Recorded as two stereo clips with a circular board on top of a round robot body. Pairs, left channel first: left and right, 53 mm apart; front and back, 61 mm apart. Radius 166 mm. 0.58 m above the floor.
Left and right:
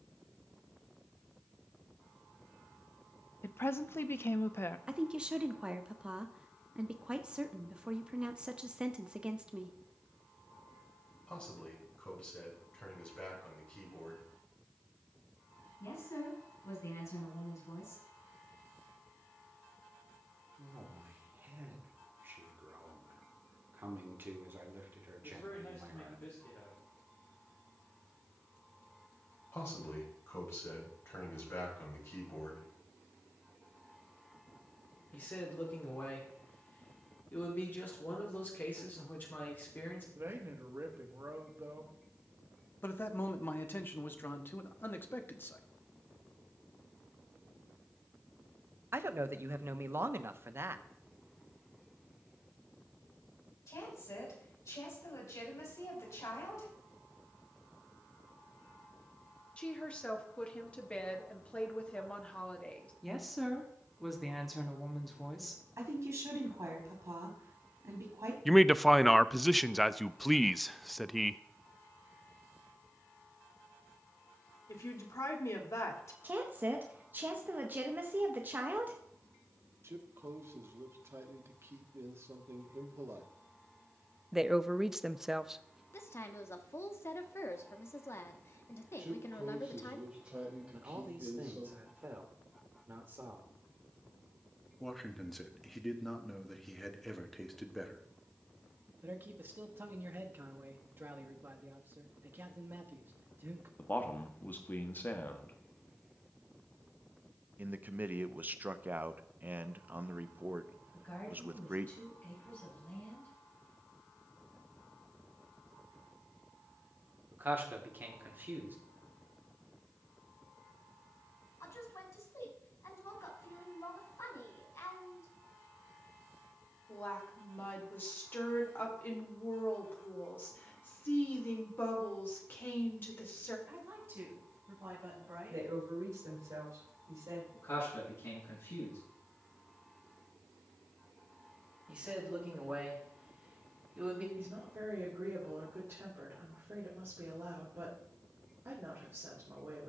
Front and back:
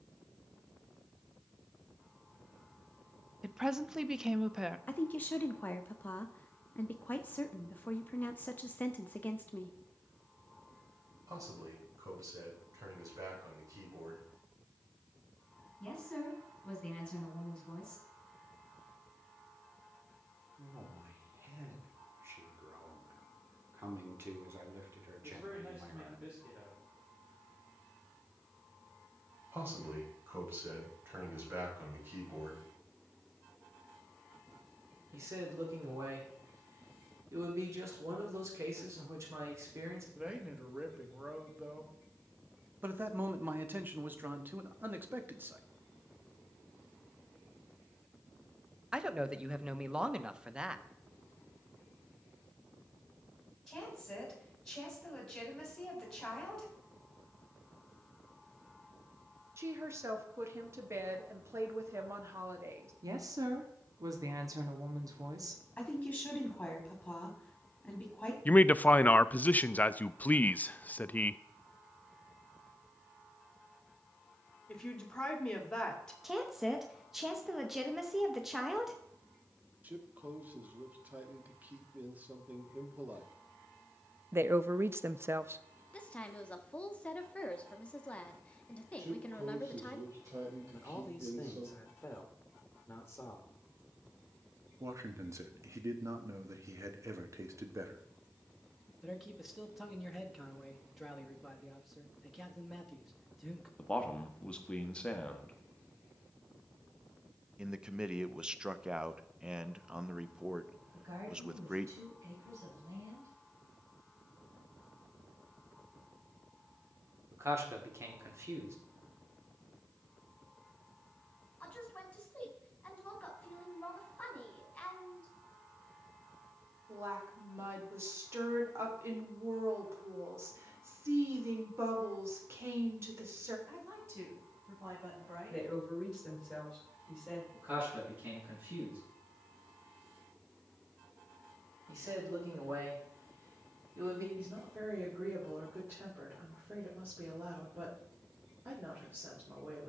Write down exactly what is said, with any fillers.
It presently became apparent. I think you should inquire, Papa, and be quite certain before you pronounce such a sentence against me. But at that moment, my attention was drawn to an unexpected sight. I don't know that you have known me long enough for that. She herself put him to bed and played with him on holidays. Yes, sir, was the answer in a woman's voice. I think you should inquire, Papa, and be quite... You may define our positions as you please, said he. If you deprive me of that... Chance it? Chance the legitimacy of the child? Chip closed his lips tightly to keep in something impolite. They overreached themselves. This time it was a full set of furs for Missus Ladd. And to think Chip we can remember the time... But all these things some... I felt, not saw. Washington said he did not know that he had ever tasted better. Better keep a still tongue in your head, Conway, dryly replied the officer. And Captain Matthews, to whom... The bottom was clean sand. In the committee, it was struck out, and on the report was with great... Two acres of land? Lukashka became confused. I just went to sleep and woke up feeling rather funny, and... Black mud was stirred up in whirlpools. Seething bubbles came to the surface. I'd like to, replied Button-Bright. They overreached themselves, he said. Lukashka became confused. He said, looking away, it would be... He's not very agreeable or good-tempered. I'm afraid it must be allowed, but I'd not have sent him away with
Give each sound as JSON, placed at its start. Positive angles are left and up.
{"t": 3.4, "sound": "a woman speaking", "azimuth_deg": 105, "distance_m": 0.8}
{"t": 4.9, "sound": "a woman speaking", "azimuth_deg": -35, "distance_m": 1.0}
{"t": 11.3, "sound": "a man speaking", "azimuth_deg": 160, "distance_m": 3.5}
{"t": 15.8, "sound": "a woman speaking", "azimuth_deg": 80, "distance_m": 6.5}
{"t": 20.6, "sound": "a man speaking", "azimuth_deg": -135, "distance_m": 2.5}
{"t": 25.2, "sound": "a man speaking", "azimuth_deg": 120, "distance_m": 2.5}
{"t": 29.5, "sound": "a man speaking", "azimuth_deg": 125, "distance_m": 3.5}
{"t": 35.1, "sound": "a man speaking", "azimuth_deg": 145, "distance_m": 2.5}
{"t": 40.1, "sound": "a man speaking", "azimuth_deg": -110, "distance_m": 1.9}
{"t": 42.8, "sound": "a man speaking", "azimuth_deg": 130, "distance_m": 1.3}
{"t": 48.9, "sound": "a man speaking", "azimuth_deg": -110, "distance_m": 0.9}
{"t": 53.7, "sound": "a woman speaking", "azimuth_deg": 85, "distance_m": 5.0}
{"t": 59.6, "sound": "a woman speaking", "azimuth_deg": 155, "distance_m": 1.7}
{"t": 63.0, "sound": "a woman speaking", "azimuth_deg": 180, "distance_m": 1.4}
{"t": 65.8, "sound": "a woman speaking", "azimuth_deg": -75, "distance_m": 2.0}
{"t": 68.5, "sound": "a man speaking", "azimuth_deg": 5, "distance_m": 0.6}
{"t": 74.7, "sound": "a woman speaking", "azimuth_deg": 75, "distance_m": 2.0}
{"t": 76.2, "sound": "a woman speaking", "azimuth_deg": -95, "distance_m": 1.1}
{"t": 79.8, "sound": "a man speaking", "azimuth_deg": -120, "distance_m": 1.4}
{"t": 84.3, "sound": "a woman speaking", "azimuth_deg": -170, "distance_m": 0.7}
{"t": 85.9, "sound": "a woman speaking", "azimuth_deg": 65, "distance_m": 1.4}
{"t": 89.0, "sound": "a man speaking", "azimuth_deg": -160, "distance_m": 3.5}
{"t": 90.7, "sound": "a man speaking", "azimuth_deg": -60, "distance_m": 1.3}
{"t": 94.8, "sound": "a man speaking", "azimuth_deg": 175, "distance_m": 1.4}
{"t": 99.0, "sound": "a man speaking", "azimuth_deg": -95, "distance_m": 1.5}
{"t": 103.8, "sound": "a man speaking", "azimuth_deg": 65, "distance_m": 1.4}
{"t": 107.6, "sound": "a man speaking", "azimuth_deg": -115, "distance_m": 0.8}
{"t": 110.9, "sound": "a woman speaking", "azimuth_deg": 145, "distance_m": 5.0}
{"t": 117.3, "sound": "a man speaking", "azimuth_deg": -140, "distance_m": 2.0}
{"t": 121.6, "sound": "a woman speaking", "azimuth_deg": 70, "distance_m": 3.5}
{"t": 126.9, "sound": "a woman speaking", "azimuth_deg": 135, "distance_m": 3.0}
{"t": 133.7, "sound": "a woman speaking", "azimuth_deg": -140, "distance_m": 4.5}
{"t": 135.5, "sound": "a woman speaking", "azimuth_deg": -100, "distance_m": 3.5}
{"t": 137.5, "sound": "a man speaking", "azimuth_deg": 115, "distance_m": 7.0}
{"t": 141.9, "sound": "a man speaking", "azimuth_deg": -160, "distance_m": 5.5}
{"t": 144.3, "sound": "a woman speaking", "azimuth_deg": -130, "distance_m": 3.5}